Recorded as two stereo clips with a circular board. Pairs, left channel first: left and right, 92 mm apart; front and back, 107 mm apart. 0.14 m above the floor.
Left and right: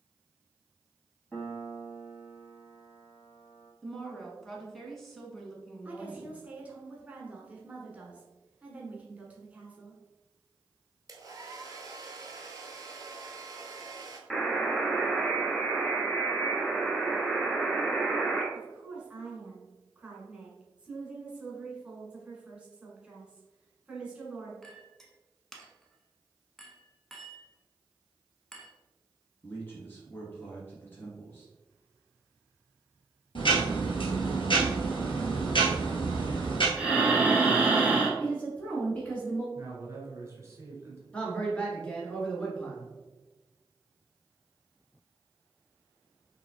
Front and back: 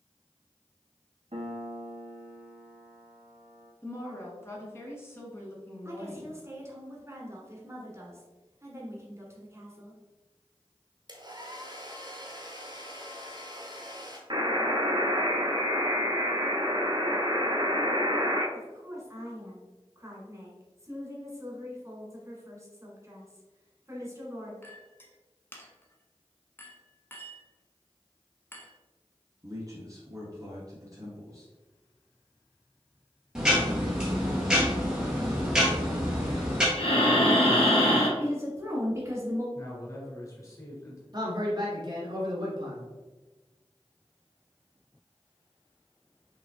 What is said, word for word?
The morrow brought a very sober-looking morning. I guess he'll stay at home with Randolph if Mother does, and then we can go to the castle. Of course I am, cried Meg, smoothing the silvery folds of her first silk dress. For Mister Lord... Leeches were applied to the temples. It is a throne because the mo- Now whatever is received it. Tom hurried back again over the woodpile.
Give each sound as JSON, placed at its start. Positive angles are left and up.
{"t": 1.3, "sound": "a piano", "azimuth_deg": 165, "distance_m": 0.9}
{"t": 3.8, "sound": "a woman speaking", "azimuth_deg": 10, "distance_m": 1.1}
{"t": 5.8, "sound": "a woman speaking", "azimuth_deg": -150, "distance_m": 1.2}
{"t": 11.1, "sound": "a hair dryer", "azimuth_deg": -135, "distance_m": 0.8}
{"t": 14.3, "sound": "a buzzer", "azimuth_deg": 170, "distance_m": 0.9}
{"t": 18.5, "sound": "a woman speaking", "azimuth_deg": -160, "distance_m": 1.4}
{"t": 24.6, "sound": "a clink", "azimuth_deg": 10, "distance_m": 0.8}
{"t": 29.4, "sound": "a man speaking", "azimuth_deg": 145, "distance_m": 1.4}
{"t": 33.4, "sound": "ticking", "azimuth_deg": 100, "distance_m": 1.3}
{"t": 36.8, "sound": "breathing", "azimuth_deg": -15, "distance_m": 1.3}
{"t": 38.2, "sound": "a woman speaking", "azimuth_deg": 150, "distance_m": 1.4}
{"t": 39.5, "sound": "a man speaking", "azimuth_deg": -45, "distance_m": 1.5}
{"t": 41.1, "sound": "a man speaking", "azimuth_deg": 160, "distance_m": 1.4}